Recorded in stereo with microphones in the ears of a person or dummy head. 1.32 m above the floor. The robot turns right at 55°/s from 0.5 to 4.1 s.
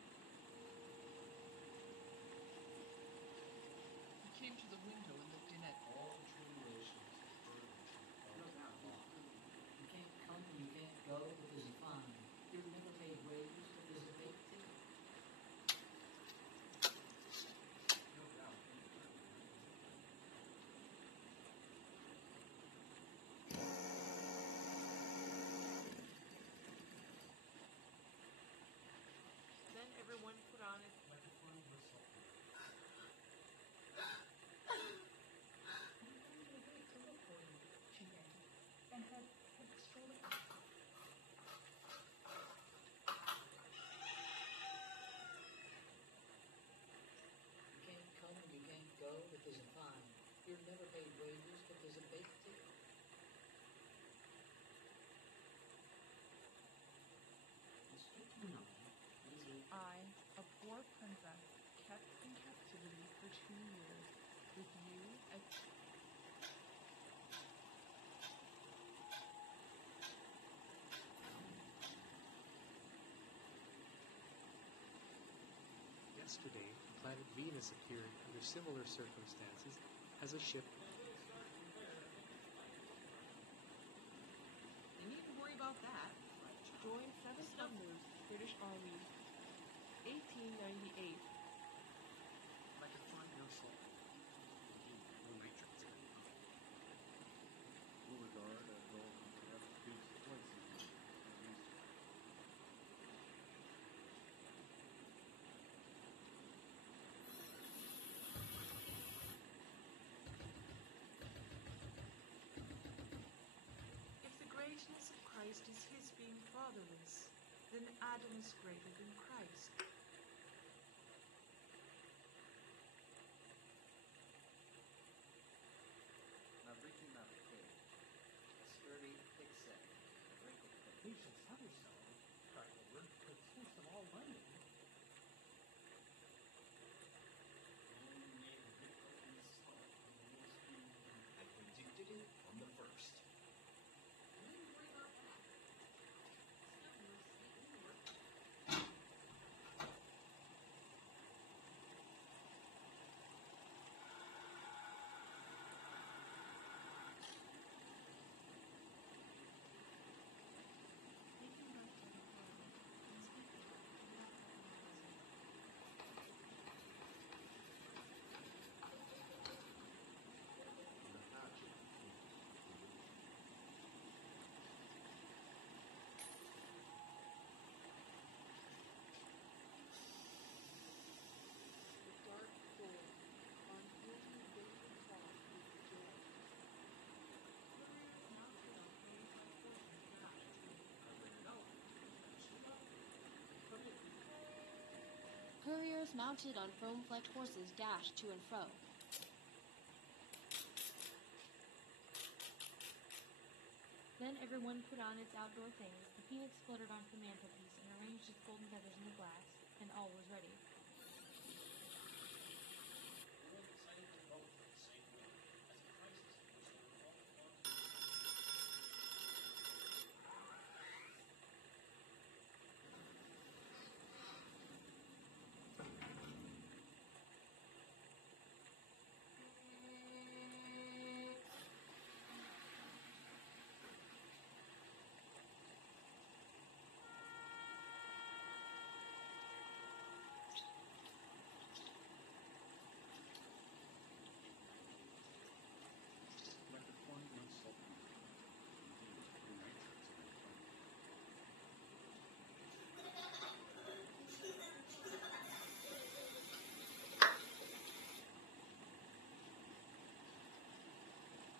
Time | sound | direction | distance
4.2 | a woman speaking | 50° right (ahead or behind) | 0.8 m
5.8 | a man speaking | 45° left (ahead or behind) | 8 m
8.3 | a man speaking | 5° right (ahead or behind) | 2.5 m
9.8 | a man speaking | 45° right (ahead or behind) | 3 m
15.7 | breathing | 25° left (ahead or behind) | 1.0 m
18.1 | a man speaking | 15° left (ahead or behind) | 5 m
23.5 | a drill | 75° left (ahead or behind) | 2.5 m
29.7 | a woman speaking | 10° right (ahead or behind) | 0.9 m
31.1 | a man speaking | 40° left (ahead or behind) | 7 m
32.5 | crying | 30° left (ahead or behind) | 1.1 m
36.0 | a woman speaking | centre (ahead or behind) | 5 m
40.2 | scissors | 70° left (ahead or behind) | 4 m
43.7 | a bird | 35° left (ahead or behind) | 1.4 m
47.7 | a man speaking | 50° left (ahead or behind) | 4.5 m
52.2 | a thud | 30° left (ahead or behind) | 1.9 m
57.9 | a man speaking | 40° left (ahead or behind) | 5.5 m
59.7 | a woman speaking | 10° right (ahead or behind) | 1.0 m
65.5 | ticking | 45° right (ahead or behind) | 3 m
71.1 | a gunshot | 65° left (ahead or behind) | 8.5 m
76.2 | a man speaking | 20° left (ahead or behind) | 0.9 m
80.8 | a man speaking | 80° left | 4 m
85.0 | a woman speaking | 80° left | 1.1 m
86.8 | a woman speaking | 40° left (ahead or behind) | 0.8 m
92.8 | a man speaking | 75° left (ahead or behind) | 1.4 m
98.0 | a man speaking | 25° right (ahead or behind) | 0.8 m
100.7 | a clink | 75° left (ahead or behind) | 3.5 m
107.0 | a running tap | 70° left (ahead or behind) | 2.5 m
108.3 | tapping | 70° left (ahead or behind) | 6.5 m
114.2 | a woman speaking | 70° right (ahead or behind) | 0.9 m
119.8 | a thud | 45° left (ahead or behind) | 1.1 m
126.6 | a man speaking | 5° left (ahead or behind) | 2.5 m
131.0 | a man speaking | 15° left (ahead or behind) | 1.5 m
137.9 | a man speaking | 55° left (ahead or behind) | 9 m
141.4 | a man speaking | 55° left (ahead or behind) | 6 m
144.3 | a woman speaking | 55° left (ahead or behind) | 4 m
148.1 | a door slam | 60° left (ahead or behind) | 8 m
153.9 | breathing | 40° left (ahead or behind) | 6 m
157.2 | a camera shutter | 75° left (ahead or behind) | 4.5 m
161.4 | a woman speaking | 70° left (ahead or behind) | 2.5 m
165.8 | writing | 55° left (ahead or behind) | 4.5 m
168.8 | a phone ringing | 75° left (ahead or behind) | 2 m
171.0 | a man speaking | 25° right (ahead or behind) | 3 m
176.2 | a dropped coin | 5° left (ahead or behind) | 4 m
179.9 | a hiss | 10° right (ahead or behind) | 3.5 m
182.1 | a woman speaking | 35° left (ahead or behind) | 1.6 m
187.7 | a woman speaking | 55° left (ahead or behind) | 2.5 m
191.0 | a man speaking | 80° left | 4 m
194.2 | a flute | 80° left | 5 m
195.6 | a woman speaking | 30° right (ahead or behind) | 0.5 m
199.0 | tape being pulled | 45° left (ahead or behind) | 2.5 m
204.2 | a woman speaking | 30° right (ahead or behind) | 0.6 m
210.8 | a running tap | 45° left (ahead or behind) | 0.5 m
213.3 | a man speaking | 65° left (ahead or behind) | 5.5 m
217.6 | a phone ringing | 75° right (ahead or behind) | 0.7 m
220.1 | a zipper | 55° left (ahead or behind) | 1.7 m
222.8 | a sliding door | 70° left (ahead or behind) | 2 m
229.4 | a violin | 45° left (ahead or behind) | 1.8 m
231.4 | a toilet flushing | 10° right (ahead or behind) | 2.0 m
237.0 | a trumpet | 45° left (ahead or behind) | 5 m
240.5 | chewing | 60° left (ahead or behind) | 8.5 m
246.7 | a man speaking | 50° left (ahead or behind) | 1.4 m
252.7 | laughter | 25° left (ahead or behind) | 3 m
255.4 | a running tap | 30° left (ahead or behind) | 2 m
257.2 | a clap | 15° right (ahead or behind) | 0.7 m